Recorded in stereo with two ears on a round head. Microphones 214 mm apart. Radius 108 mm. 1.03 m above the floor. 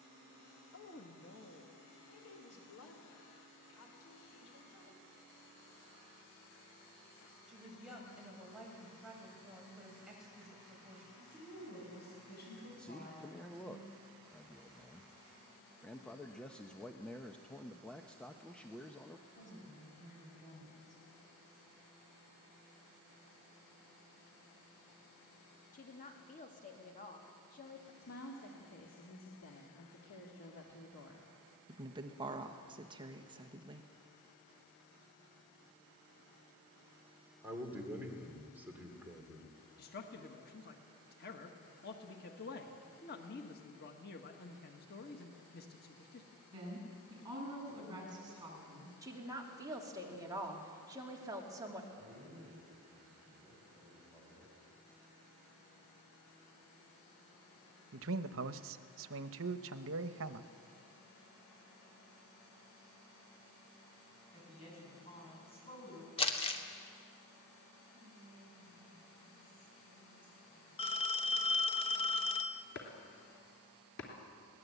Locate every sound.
0.7 s a woman speaking: 45° left (ahead or behind), 1.7 m; by 5.0 s 80° left, 6 m
7.5 s a woman speaking: centre (ahead or behind), 7 m
11.2 s a woman speaking: 45° left (ahead or behind), 8.5 m
12.8 s a man speaking: 5° left (ahead or behind), 0.9 m
19.3 s a woman speaking: 35° left (ahead or behind), 6 m
25.7 s a woman speaking: 35° left (ahead or behind), 2 m
28.0 s a woman speaking: 65° left (ahead or behind), 2.5 m
31.7 s a woman speaking: 20° right (ahead or behind), 1.2 m
37.4 s a man speaking: 5° right (ahead or behind), 3 m
39.8 s a man speaking: 40° left (ahead or behind), 1.8 m
46.5 s a woman speaking: 20° right (ahead or behind), 7.5 m
49.0 s a woman speaking: 15° right (ahead or behind), 3 m
51.9 s a man speaking: 10° left (ahead or behind), 5.5 m
57.9 s a man speaking: 55° right (ahead or behind), 0.9 m
64.3 s a woman speaking: 25° left (ahead or behind), 9 m
66.2 s crumpling: 25° left (ahead or behind), 1.7 m
67.9 s whispering: 25° right (ahead or behind), 5 m
70.8 s a phone ringing: 25° left (ahead or behind), 0.6 m
72.8 s chopping: 50° left (ahead or behind), 3 m